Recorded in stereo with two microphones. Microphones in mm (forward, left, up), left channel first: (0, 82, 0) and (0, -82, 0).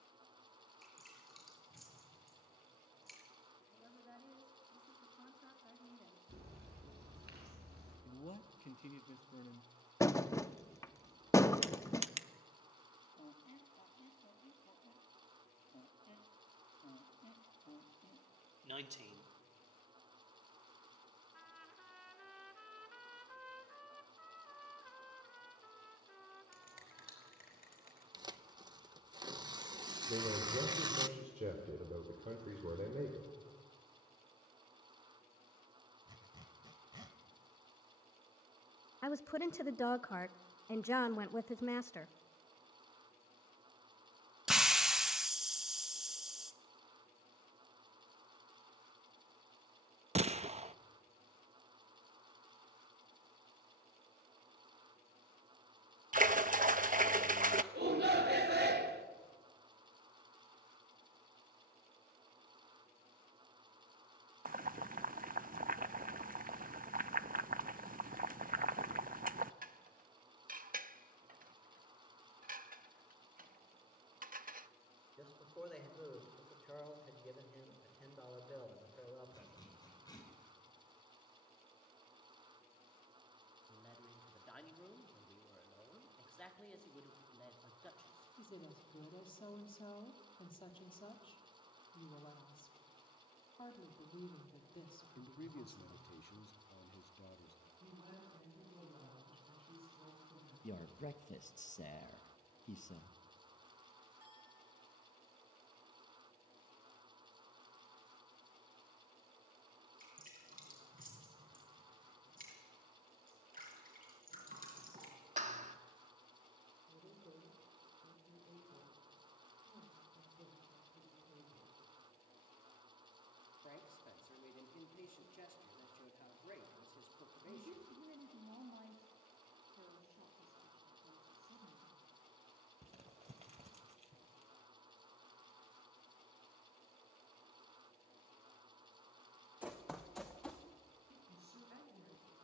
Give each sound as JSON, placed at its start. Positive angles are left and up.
{"t": 0.8, "sound": "dripping", "side_deg": 0, "distance_m": 6.0}
{"t": 3.6, "sound": "a woman speaking", "side_deg": -5, "distance_m": 2.5}
{"t": 6.3, "sound": "a bird", "side_deg": -85, "distance_m": 6.5}
{"t": 8.1, "sound": "a man speaking", "side_deg": 45, "distance_m": 1.1}
{"t": 10.0, "sound": "a thud", "side_deg": 20, "distance_m": 0.7}
{"t": 11.6, "sound": "crushing", "side_deg": -40, "distance_m": 0.8}
{"t": 13.2, "sound": "a squeak", "side_deg": 40, "distance_m": 1.3}
{"t": 18.6, "sound": "a man speaking", "side_deg": -45, "distance_m": 1.8}
{"t": 21.3, "sound": "a trumpet", "side_deg": -5, "distance_m": 1.6}
{"t": 26.5, "sound": "a finger snap", "side_deg": 65, "distance_m": 5.5}
{"t": 28.1, "sound": "tearing paper", "side_deg": -25, "distance_m": 0.8}
{"t": 30.1, "sound": "a man speaking", "side_deg": -45, "distance_m": 3.0}
{"t": 36.1, "sound": "a zipper", "side_deg": -25, "distance_m": 1.3}
{"t": 39.0, "sound": "a woman speaking", "side_deg": 15, "distance_m": 0.6}
{"t": 44.5, "sound": "a hiss", "side_deg": -5, "distance_m": 0.9}
{"t": 50.1, "sound": "a gunshot", "side_deg": -40, "distance_m": 0.5}
{"t": 56.1, "sound": "a splash", "side_deg": -55, "distance_m": 0.8}
{"t": 57.7, "sound": "a shout", "side_deg": -80, "distance_m": 2.0}
{"t": 64.5, "sound": "boiling", "side_deg": -55, "distance_m": 0.6}
{"t": 69.6, "sound": "dishes clattering", "side_deg": -55, "distance_m": 0.6}
{"t": 75.2, "sound": "a man speaking", "side_deg": 5, "distance_m": 4.0}
{"t": 79.3, "sound": "a zipper", "side_deg": 25, "distance_m": 4.5}
{"t": 83.7, "sound": "a man speaking", "side_deg": 5, "distance_m": 2.5}
{"t": 88.4, "sound": "a woman speaking", "side_deg": 30, "distance_m": 2.0}
{"t": 95.2, "sound": "a man speaking", "side_deg": 80, "distance_m": 1.4}
{"t": 97.8, "sound": "a woman speaking", "side_deg": -35, "distance_m": 9.5}
{"t": 100.6, "sound": "a man speaking", "side_deg": 50, "distance_m": 1.2}
{"t": 104.2, "sound": "a clink", "side_deg": -15, "distance_m": 7.5}
{"t": 110.0, "sound": "dripping", "side_deg": -55, "distance_m": 7.0}
{"t": 115.4, "sound": "a clap", "side_deg": -45, "distance_m": 1.5}
{"t": 116.9, "sound": "a woman speaking", "side_deg": -35, "distance_m": 3.5}
{"t": 123.6, "sound": "a man speaking", "side_deg": 55, "distance_m": 2.5}
{"t": 127.5, "sound": "a woman speaking", "side_deg": -65, "distance_m": 2.0}
{"t": 132.8, "sound": "crumpling", "side_deg": -40, "distance_m": 2.0}
{"t": 139.6, "sound": "running footsteps", "side_deg": -10, "distance_m": 3.0}
{"t": 141.1, "sound": "a woman speaking", "side_deg": -80, "distance_m": 6.5}